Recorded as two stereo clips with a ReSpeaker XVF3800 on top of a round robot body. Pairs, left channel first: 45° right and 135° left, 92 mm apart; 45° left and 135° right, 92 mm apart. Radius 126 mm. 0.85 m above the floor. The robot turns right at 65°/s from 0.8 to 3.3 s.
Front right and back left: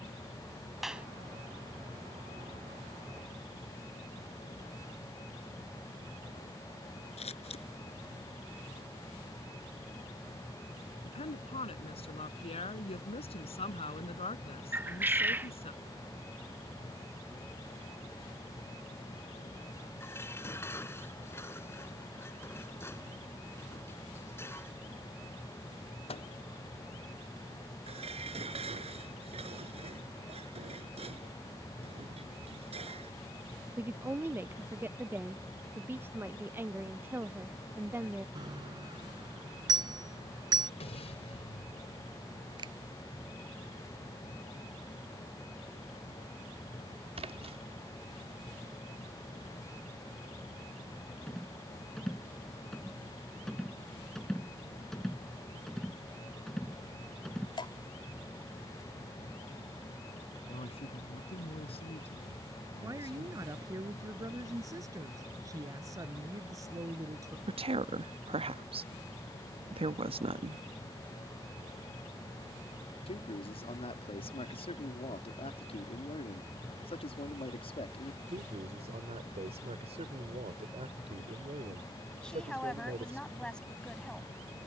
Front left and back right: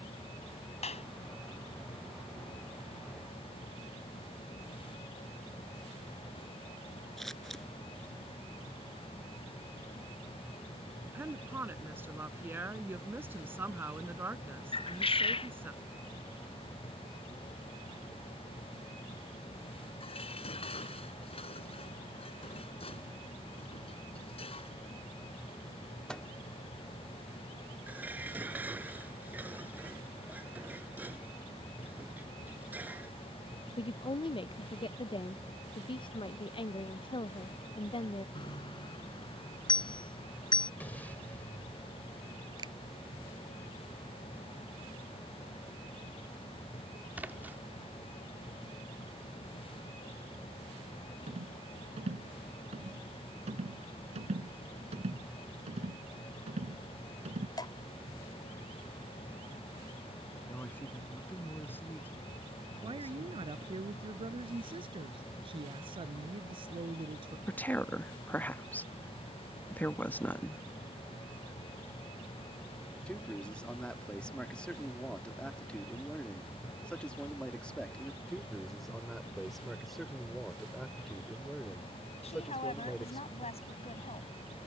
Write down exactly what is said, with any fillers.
Depend upon it, Mister Lapierre, you have missed him somehow in the darkness, and he's safe and sound. If it only makes her forget the dance, the beast might be angry and kill her, and then we'll... Now I think I've nothing more to say to her. Why are you not up here with your brothers and sisters? She asked suddenly of the slow little tour. For terror, perhaps. There was none. Two bruises on that place mark a certain want of aptitude in learning, such as one might expect with two bruises on that place mark a certain want of aptitude in learning. She, however, is not blessed with good health.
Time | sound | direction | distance
0.8 | a clap | 45° left | ?
7.2 | scissors | 40° right | ?
11.1 | a woman speaking | 65° right | ?
14.7 | a bird | 65° left | ?
20.0 | dishes clattering | 20° left | ?
26.1 | a microwave | 40° right | ?
27.9 | dishes clattering | 150° left | ?
33.8 | a woman speaking | 70° left | ?
38.4 | a bicycle bell | 85° left | ?
40.8 | an explosion | 30° right | ?
42.6 | a finger snap | 175° left | ?
47.1 | a splash | 150° left | ?
51.3 | a rattle | 130° right | ?
57.6 | dripping | 5° right | ?
60.5 | a man speaking | 25° right | ?
62.8 | a woman speaking | 170° right | ?
67.5 | a woman speaking | 120° left | ?
73.1 | a man speaking | 35° right | ?
78.3 | a man speaking | 135° left | ?
82.2 | a woman speaking | 35° left | ?